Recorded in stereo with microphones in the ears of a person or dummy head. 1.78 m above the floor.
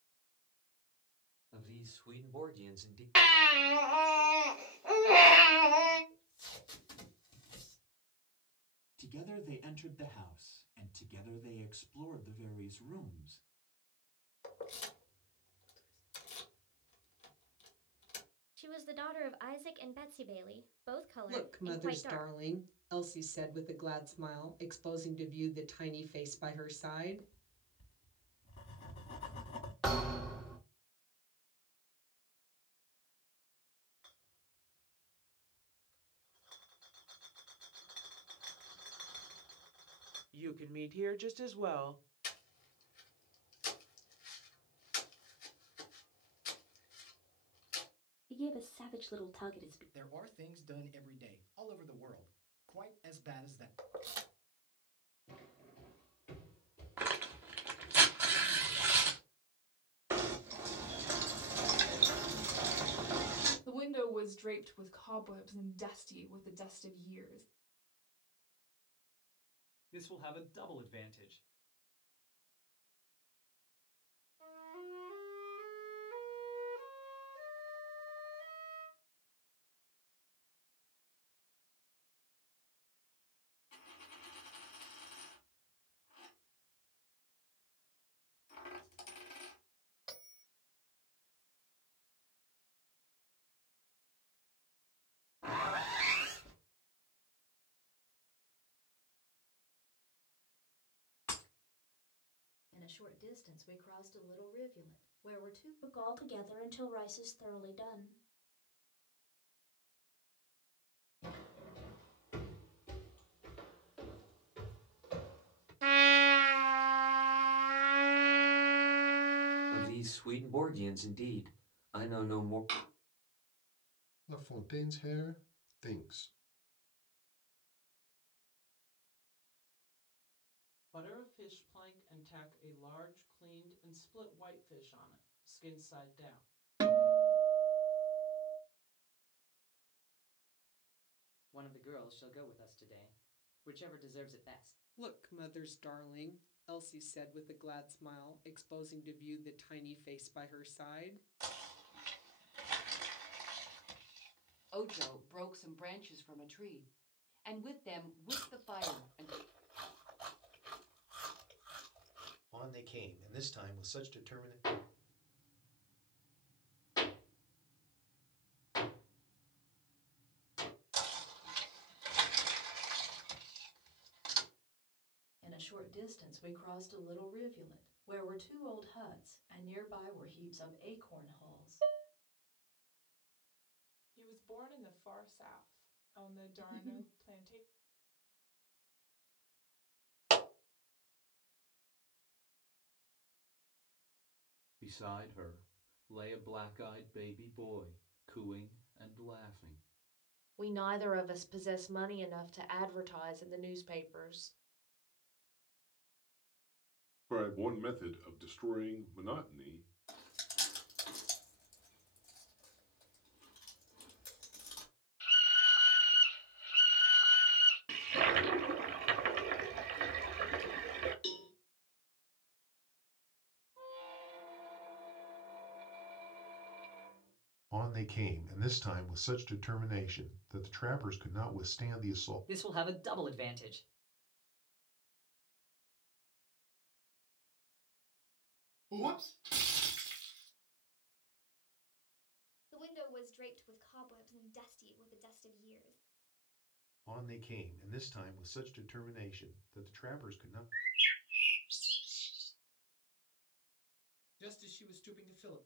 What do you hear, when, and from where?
1.5 s a man speaking: centre (ahead or behind), 2.5 m; by 3.0 s 65° right (ahead or behind), 1.1 m
3.1 s a baby crying: centre (ahead or behind), 1.8 m
6.1 s tape being pulled: 30° left (ahead or behind), 2.5 m
9.0 s a man speaking: 15° left (ahead or behind), 3 m
14.4 s keys jangling: 45° left (ahead or behind), 1.4 m
18.6 s a woman speaking: 45° right (ahead or behind), 0.6 m
21.3 s a woman speaking: 40° right (ahead or behind), 1.9 m
27.1 s writing: 45° left (ahead or behind), 0.8 m
29.8 s a thud: 10° left (ahead or behind), 2.5 m
34.0 s a rattle: centre (ahead or behind), 2 m
40.3 s a woman speaking: 50° right (ahead or behind), 0.5 m
42.2 s breathing: 55° left (ahead or behind), 1.3 m
48.3 s a woman speaking: 10° left (ahead or behind), 0.6 m
49.9 s a man speaking: 50° right (ahead or behind), 0.9 m
53.8 s keys jangling: 15° right (ahead or behind), 1.1 m
55.3 s footsteps: 10° left (ahead or behind), 1.9 m; by 58.0 s 25° left (ahead or behind), 2.5 m
57.0 s tearing paper: 10° right (ahead or behind), 1.2 m
60.1 s knocking: 10° right (ahead or behind), 1.1 m
63.7 s a woman speaking: 25° left (ahead or behind), 1.9 m
69.9 s a man speaking: 40° left (ahead or behind), 0.7 m
74.4 s a flute: 30° right (ahead or behind), 1.3 m
83.7 s a dropped coin: 40° left (ahead or behind), 1.4 m
90.1 s a bell: centre (ahead or behind), 2.5 m
95.4 s a zipper: 5° right (ahead or behind), 3 m
101.3 s breaking glass: 25° left (ahead or behind), 1.7 m
102.7 s a woman speaking: 55° left (ahead or behind), 1.3 m
105.8 s a woman speaking: 60° left (ahead or behind), 1.3 m
111.2 s footsteps: 35° left (ahead or behind), 2.5 m; by 115.7 s 5° right (ahead or behind), 3 m
115.8 s a trumpet: 35° right (ahead or behind), 0.8 m
119.7 s a man speaking: 20° left (ahead or behind), 2.5 m
122.7 s a door slam: 35° right (ahead or behind), 1.3 m
124.3 s a man speaking: 65° left (ahead or behind), 1.5 m
130.9 s a woman speaking: 35° left (ahead or behind), 1.4 m
136.8 s a guitar: 15° right (ahead or behind), 0.8 m
141.5 s a man speaking: 35° left (ahead or behind), 0.7 m
145.0 s a woman speaking: 50° left (ahead or behind), 0.6 m
151.4 s knocking: 15° right (ahead or behind), 0.9 m
154.7 s a woman speaking: 10° left (ahead or behind), 1.5 m
158.3 s chewing: 5° left (ahead or behind), 3.5 m
162.5 s a man speaking: 25° right (ahead or behind), 1.5 m
164.6 s hammering: 25° left (ahead or behind), 1.4 m
170.9 s knocking: 25° right (ahead or behind), 2.5 m
175.4 s a woman speaking: 35° left (ahead or behind), 2.5 m
181.8 s dishes clattering: 30° right (ahead or behind), 1.1 m
184.2 s a woman speaking: 30° left (ahead or behind), 2.0 m
186.6 s a giggle: 15° right (ahead or behind), 0.5 m
190.3 s a clap: 40° right (ahead or behind), 1.6 m
194.8 s a man speaking: 15° right (ahead or behind), 0.7 m
200.6 s a woman speaking: 45° right (ahead or behind), 1.1 m
207.3 s a man speaking: 5° left (ahead or behind), 0.7 m
210.1 s chewing: 25° left (ahead or behind), 1.7 m
215.2 s a scream: 15° left (ahead or behind), 3 m
217.9 s a toilet flushing: 35° right (ahead or behind), 0.7 m
221.2 s a cowbell: 40° left (ahead or behind), 1.0 m
223.8 s a squeak: 30° right (ahead or behind), 1.1 m
227.7 s a man speaking: 5° right (ahead or behind), 0.9 m
232.5 s a man speaking: 20° right (ahead or behind), 1.1 m
238.9 s breaking glass: 20° right (ahead or behind), 0.9 m
242.7 s a woman speaking: 50° left (ahead or behind), 1.2 m
247.1 s a man speaking: 20° left (ahead or behind), 0.8 m
250.7 s a bird: 5° right (ahead or behind), 1.9 m
254.4 s a man speaking: 65° left (ahead or behind), 2.5 m